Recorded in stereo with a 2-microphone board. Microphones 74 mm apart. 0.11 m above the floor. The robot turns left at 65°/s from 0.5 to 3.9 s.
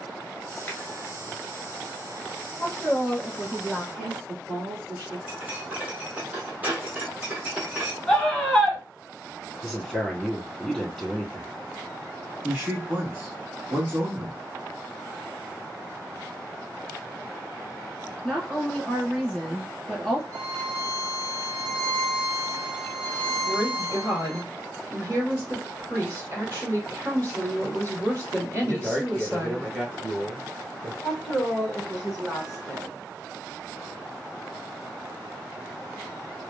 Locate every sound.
0.7 s a finger snap: 15° left (ahead or behind), 1.5 m; by 0.8 s 20° left (ahead or behind), 1.5 m
2.6 s a woman speaking: 65° left, 1.9 m; by 3.8 s 15° right, 1.9 m
3.9 s a woman speaking: 15° right (ahead or behind), 1.5 m
5.3 s cutlery clinking: 20° right (ahead or behind), 1.8 m
8.1 s a scream: 5° left (ahead or behind), 1.2 m
9.6 s a man speaking: 5° right (ahead or behind), 2.5 m
12.4 s a man speaking: 20° right (ahead or behind), 1.2 m
18.2 s a woman speaking: 5° left (ahead or behind), 1.9 m
20.3 s a violin: 40° right (ahead or behind), 1.9 m
23.4 s a woman speaking: 35° right (ahead or behind), 2.5 m
28.6 s a man speaking: 10° right (ahead or behind), 1.8 m
31.0 s a woman speaking: centre (ahead or behind), 1.3 m